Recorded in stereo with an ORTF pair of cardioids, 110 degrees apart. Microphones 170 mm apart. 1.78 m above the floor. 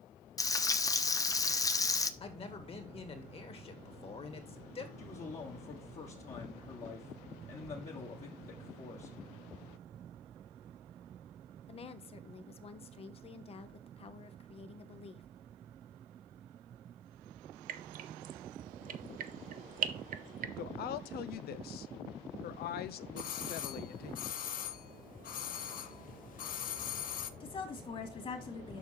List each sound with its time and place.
0.4 s frying: 20° left, 0.7 m
2.2 s a man speaking: 35° left, 1.9 m
5.0 s a man speaking: 40° left, 1.6 m
11.7 s a woman speaking: 35° left, 0.9 m
17.7 s dripping: 55° right, 0.8 m
20.6 s a woman speaking: 70° left, 0.7 m
23.2 s a doorbell: 55° left, 0.7 m
27.4 s a woman speaking: 40° left, 2.5 m